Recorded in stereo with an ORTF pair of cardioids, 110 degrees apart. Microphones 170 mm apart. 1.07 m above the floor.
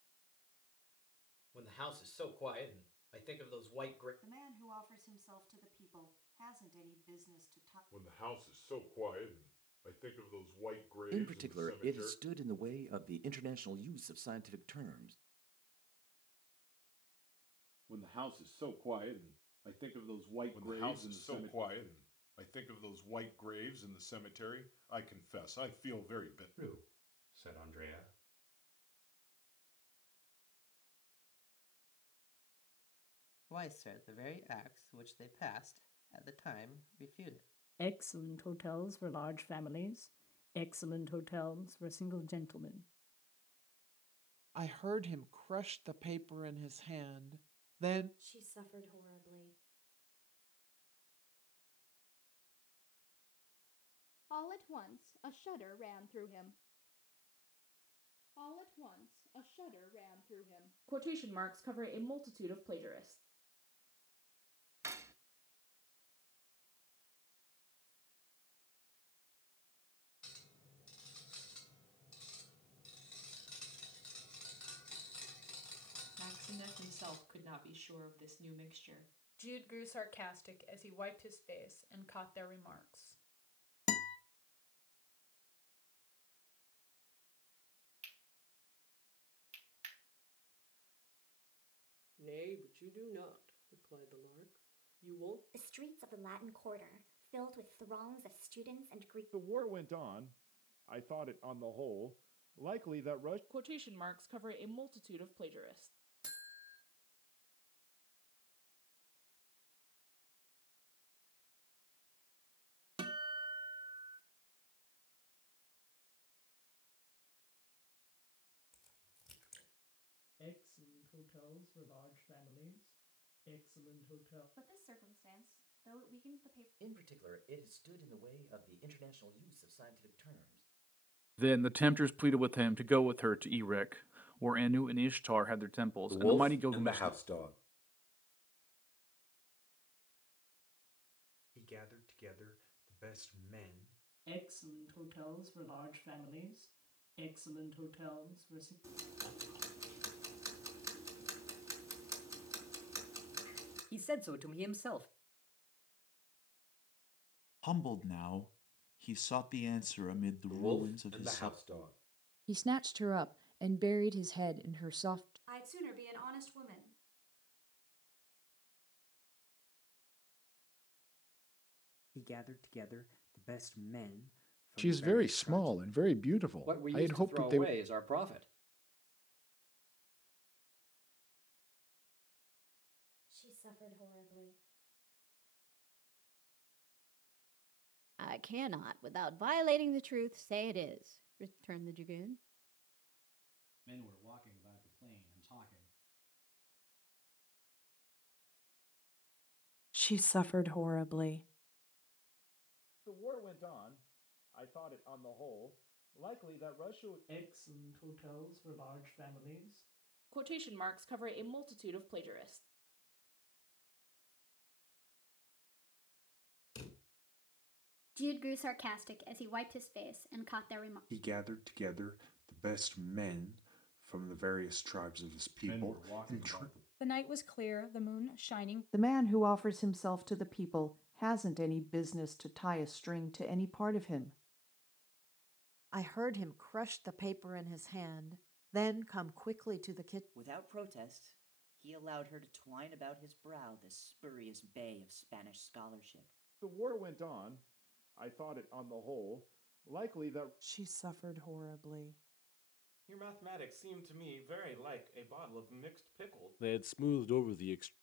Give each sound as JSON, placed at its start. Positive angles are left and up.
{"t": 1.5, "sound": "a man speaking", "azimuth_deg": 5, "distance_m": 4.5}
{"t": 4.2, "sound": "a woman speaking", "azimuth_deg": -20, "distance_m": 9.0}
{"t": 7.9, "sound": "a man speaking", "azimuth_deg": 5, "distance_m": 4.0}
{"t": 11.1, "sound": "a man speaking", "azimuth_deg": -55, "distance_m": 1.2}
{"t": 17.9, "sound": "a man speaking", "azimuth_deg": -30, "distance_m": 1.6}
{"t": 20.5, "sound": "a man speaking", "azimuth_deg": 20, "distance_m": 2.0}
{"t": 26.6, "sound": "a man speaking", "azimuth_deg": -35, "distance_m": 5.5}
{"t": 33.5, "sound": "a man speaking", "azimuth_deg": 40, "distance_m": 1.5}
{"t": 37.8, "sound": "a woman speaking", "azimuth_deg": 15, "distance_m": 0.7}
{"t": 44.5, "sound": "a woman speaking", "azimuth_deg": -35, "distance_m": 0.8}
{"t": 48.2, "sound": "a woman speaking", "azimuth_deg": -45, "distance_m": 4.0}
{"t": 54.3, "sound": "a woman speaking", "azimuth_deg": 45, "distance_m": 0.7}
{"t": 58.4, "sound": "a woman speaking", "azimuth_deg": 35, "distance_m": 3.0}
{"t": 60.9, "sound": "a woman speaking", "azimuth_deg": -20, "distance_m": 2.0}
{"t": 64.8, "sound": "cutlery clinking", "azimuth_deg": -15, "distance_m": 0.7}
{"t": 70.2, "sound": "a clink", "azimuth_deg": 5, "distance_m": 7.5}
{"t": 76.2, "sound": "a woman speaking", "azimuth_deg": -35, "distance_m": 6.5}
{"t": 79.4, "sound": "a woman speaking", "azimuth_deg": 15, "distance_m": 4.0}
{"t": 83.9, "sound": "a guitar", "azimuth_deg": 45, "distance_m": 1.1}
{"t": 88.0, "sound": "cutlery clinking", "azimuth_deg": -40, "distance_m": 4.0}
{"t": 92.2, "sound": "a woman speaking", "azimuth_deg": -50, "distance_m": 3.0}
{"t": 95.5, "sound": "a woman speaking", "azimuth_deg": -55, "distance_m": 2.5}
{"t": 99.3, "sound": "a man speaking", "azimuth_deg": -45, "distance_m": 0.6}
{"t": 103.5, "sound": "a woman speaking", "azimuth_deg": -30, "distance_m": 1.7}
{"t": 106.2, "sound": "a buzzer", "azimuth_deg": -25, "distance_m": 4.5}
{"t": 113.0, "sound": "a guitar", "azimuth_deg": -30, "distance_m": 1.7}
{"t": 118.7, "sound": "a crack", "azimuth_deg": 0, "distance_m": 5.0}
{"t": 120.4, "sound": "a woman speaking", "azimuth_deg": 20, "distance_m": 5.5}
{"t": 124.6, "sound": "a woman speaking", "azimuth_deg": -25, "distance_m": 7.0}
{"t": 126.8, "sound": "a man speaking", "azimuth_deg": -55, "distance_m": 4.0}
{"t": 131.4, "sound": "a man speaking", "azimuth_deg": -10, "distance_m": 0.6}
{"t": 136.1, "sound": "a man speaking", "azimuth_deg": 15, "distance_m": 3.0}
{"t": 141.6, "sound": "a man speaking", "azimuth_deg": -5, "distance_m": 5.0}
{"t": 144.3, "sound": "a woman speaking", "azimuth_deg": -25, "distance_m": 8.5}
{"t": 148.8, "sound": "ticking", "azimuth_deg": -15, "distance_m": 4.5}
{"t": 153.9, "sound": "a man speaking", "azimuth_deg": -10, "distance_m": 2.0}
{"t": 157.6, "sound": "a man speaking", "azimuth_deg": 45, "distance_m": 1.3}
{"t": 160.5, "sound": "a man speaking", "azimuth_deg": -10, "distance_m": 4.5}
{"t": 162.5, "sound": "a woman speaking", "azimuth_deg": -25, "distance_m": 0.9}
{"t": 165.5, "sound": "a woman speaking", "azimuth_deg": -70, "distance_m": 5.0}
{"t": 172.2, "sound": "a man speaking", "azimuth_deg": 15, "distance_m": 1.0}
{"t": 174.8, "sound": "a man speaking", "azimuth_deg": 0, "distance_m": 0.7}
{"t": 176.7, "sound": "a man speaking", "azimuth_deg": -40, "distance_m": 2.0}
{"t": 183.3, "sound": "a woman speaking", "azimuth_deg": -50, "distance_m": 5.5}
{"t": 188.2, "sound": "a woman speaking", "azimuth_deg": -50, "distance_m": 0.7}
{"t": 193.9, "sound": "a man speaking", "azimuth_deg": -25, "distance_m": 8.5}
{"t": 199.9, "sound": "a woman speaking", "azimuth_deg": 10, "distance_m": 0.9}
{"t": 203.1, "sound": "a man speaking", "azimuth_deg": 30, "distance_m": 1.5}
{"t": 207.3, "sound": "a woman speaking", "azimuth_deg": -5, "distance_m": 6.5}
{"t": 210.3, "sound": "a woman speaking", "azimuth_deg": -30, "distance_m": 2.5}
{"t": 216.8, "sound": "a drawer", "azimuth_deg": 20, "distance_m": 4.0}
{"t": 218.2, "sound": "a woman speaking", "azimuth_deg": -10, "distance_m": 2.5}
{"t": 221.1, "sound": "a man speaking", "azimuth_deg": -25, "distance_m": 1.7}
{"t": 225.7, "sound": "a man speaking", "azimuth_deg": -20, "distance_m": 6.5}
{"t": 227.0, "sound": "a woman speaking", "azimuth_deg": 50, "distance_m": 1.0}
{"t": 228.9, "sound": "a woman speaking", "azimuth_deg": 0, "distance_m": 0.7}
{"t": 235.9, "sound": "a woman speaking", "azimuth_deg": -15, "distance_m": 0.9}
{"t": 240.3, "sound": "a man speaking", "azimuth_deg": -40, "distance_m": 1.8}
{"t": 246.6, "sound": "a man speaking", "azimuth_deg": -20, "distance_m": 1.1}
{"t": 250.6, "sound": "a woman speaking", "azimuth_deg": -20, "distance_m": 1.0}
{"t": 253.1, "sound": "a man speaking", "azimuth_deg": -35, "distance_m": 4.5}
{"t": 256.6, "sound": "a man speaking", "azimuth_deg": 55, "distance_m": 0.6}